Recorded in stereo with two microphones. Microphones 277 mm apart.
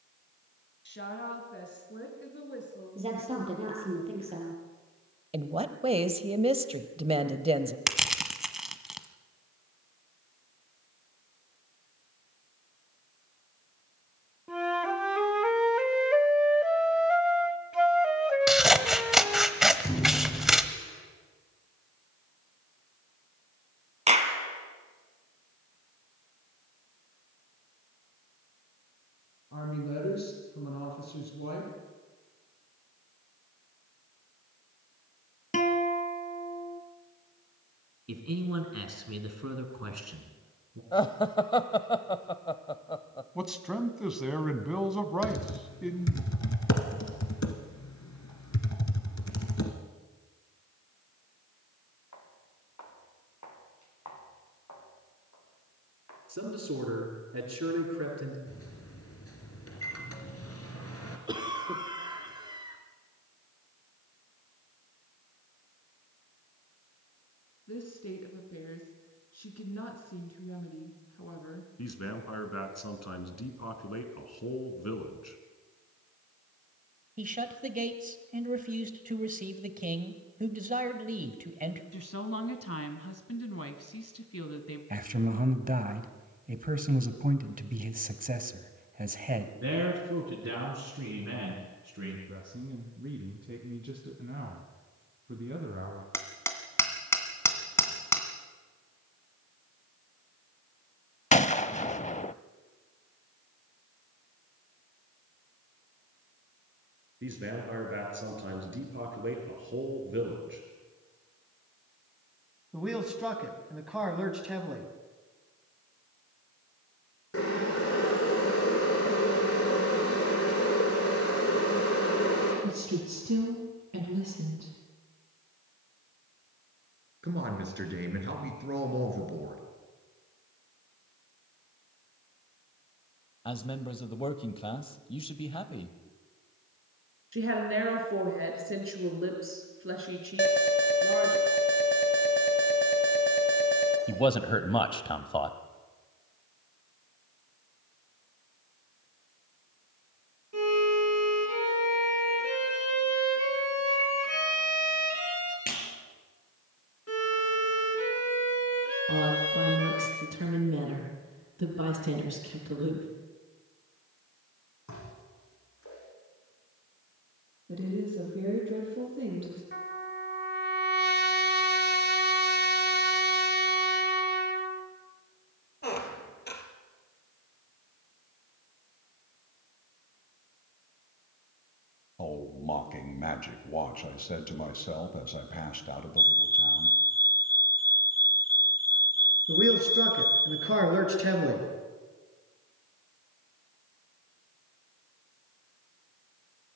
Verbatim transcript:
Shot off as slick as a whistle. Zeb Stump did not seem to think so. In what way is he a mystery? Demanded Denzil. Army letters from an officer's wife. If anyone asks me the further question, what strength is there in bills of rights? In some disorder had surely crept into. This state of affairs she could not seem to remedy, however. These vampire bats sometimes depopulate a whole village. He shut the gates and refused to receive the king, who desired leave to enter. After so long a time, husband and wife ceased to feel that they... After Muhammad died, a person was appointed to be his successor as head. There floated downstream and stream. Dressing and reading take me just an hour. For the other hour... These vampire bats sometimes depopulate a whole village. The wheel struck it, and the car lurched heavily. He stood still and listened. Come on, Mister Damon, help me throw him overboard. As members of the working class, you should be happy. She had a narrow forehead, sensual lips, fleshy cheeks, large... He wasn't hurt much, Tom thought. Awed by Mark's determined manner, the bystanders kept aloof. But it is a very dreadful thing to... Oh, mocking magic watch, I said to myself as I passed out of the little town. The wheel struck it, and the car lurched heavily.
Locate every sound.
0.8 s a woman speaking: 40° left (ahead or behind), 2.5 m
3.0 s a woman speaking: 20° right (ahead or behind), 7.5 m
5.3 s a woman speaking: 20° right (ahead or behind), 1.0 m
7.9 s crushing: centre (ahead or behind), 1.1 m
14.5 s a flute: 5° right (ahead or behind), 1.0 m
18.5 s scissors: centre (ahead or behind), 1.2 m
19.8 s a thud: 10° left (ahead or behind), 1.9 m
24.1 s a clap: 25° right (ahead or behind), 2.5 m
29.5 s a woman speaking: 70° left (ahead or behind), 6 m
35.5 s a guitar: 25° left (ahead or behind), 1.4 m
38.1 s a man speaking: 65° right (ahead or behind), 3.5 m
40.9 s laughter: 15° left (ahead or behind), 0.9 m
43.4 s a man speaking: centre (ahead or behind), 2 m
45.2 s typing on a keyboard: 75° left (ahead or behind), 1.7 m
52.1 s footsteps: 90° left, 5 m; by 56.2 s 85° left, 7 m
56.3 s a man speaking: 65° right (ahead or behind), 6 m
58.5 s a microwave: 55° left (ahead or behind), 3 m
61.3 s a cough: 15° right (ahead or behind), 3.5 m
67.7 s a woman speaking: 65° left (ahead or behind), 3.5 m
71.8 s a man speaking: 65° left (ahead or behind), 2.5 m
77.2 s a man speaking: 30° right (ahead or behind), 1.5 m
81.9 s a woman speaking: 55° left (ahead or behind), 1.9 m
84.9 s a man speaking: 30° right (ahead or behind), 1.5 m
89.6 s a man speaking: 65° right (ahead or behind), 4.5 m
92.3 s a man speaking: 40° right (ahead or behind), 2.0 m
96.1 s hammering: 10° left (ahead or behind), 2 m
101.3 s a gunshot: 25° left (ahead or behind), 0.5 m
107.2 s a man speaking: 45° right (ahead or behind), 5.5 m
112.7 s a man speaking: centre (ahead or behind), 2 m
117.3 s boiling: 55° left (ahead or behind), 6.5 m
122.6 s a woman speaking: 65° right (ahead or behind), 5 m
127.2 s a man speaking: 40° right (ahead or behind), 3.5 m
133.4 s a man speaking: 20° left (ahead or behind), 1.2 m
137.3 s a woman speaking: 50° right (ahead or behind), 4.5 m
140.4 s an alarm: 40° left (ahead or behind), 2.5 m
144.1 s a man speaking: 15° left (ahead or behind), 1.1 m
150.5 s a violin: 65° right (ahead or behind), 5.5 m
155.7 s a clap: 30° left (ahead or behind), 4.5 m
157.1 s a violin: 60° left (ahead or behind), 2.5 m
159.1 s a woman speaking: 65° right (ahead or behind), 5 m
164.9 s dishes clattering: 80° left, 9.5 m
167.7 s a woman speaking: 40° right (ahead or behind), 7 m
169.7 s a trumpet: 35° left (ahead or behind), 1.6 m
175.8 s a squeak: 35° left (ahead or behind), 2 m
182.2 s a man speaking: 30° left (ahead or behind), 1.7 m
186.2 s a fire alarm: 30° left (ahead or behind), 5 m
189.5 s a man speaking: 50° right (ahead or behind), 3.5 m